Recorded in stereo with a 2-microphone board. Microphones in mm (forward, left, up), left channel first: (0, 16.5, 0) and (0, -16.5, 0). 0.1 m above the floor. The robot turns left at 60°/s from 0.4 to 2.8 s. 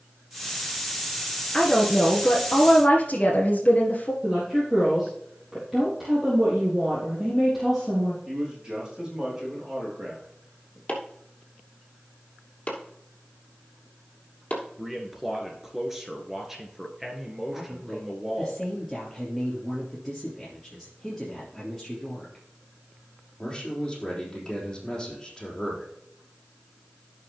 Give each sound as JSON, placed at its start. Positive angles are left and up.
{"t": 1.5, "sound": "a woman speaking", "azimuth_deg": 135, "distance_m": 1.7}
{"t": 4.2, "sound": "a woman speaking", "side_deg": -5, "distance_m": 3.5}
{"t": 8.2, "sound": "a man speaking", "side_deg": -25, "distance_m": 5.0}
{"t": 10.9, "sound": "chopping", "side_deg": 35, "distance_m": 2.5}
{"t": 14.8, "sound": "a man speaking", "side_deg": -10, "distance_m": 1.5}
{"t": 17.5, "sound": "a woman speaking", "side_deg": 5, "distance_m": 2.5}
{"t": 23.4, "sound": "a man speaking", "side_deg": 20, "distance_m": 4.5}